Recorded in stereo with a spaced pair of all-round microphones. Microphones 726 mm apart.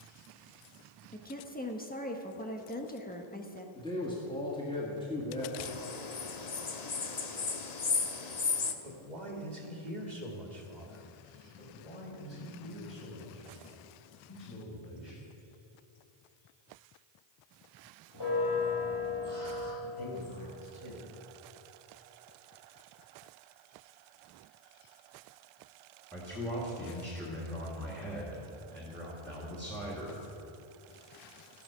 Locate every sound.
1.1 s a woman speaking: 10° left (ahead or behind), 1.4 m
3.8 s a man speaking: 5° left (ahead or behind), 2 m
5.6 s a bird: 60° left (ahead or behind), 1.0 m
8.8 s a man speaking: 75° right (ahead or behind), 2.5 m
11.6 s a man speaking: 50° left (ahead or behind), 5 m
18.1 s a bell: 35° left (ahead or behind), 4.5 m
19.8 s a man speaking: 45° left (ahead or behind), 4 m
26.1 s a man speaking: centre (ahead or behind), 2 m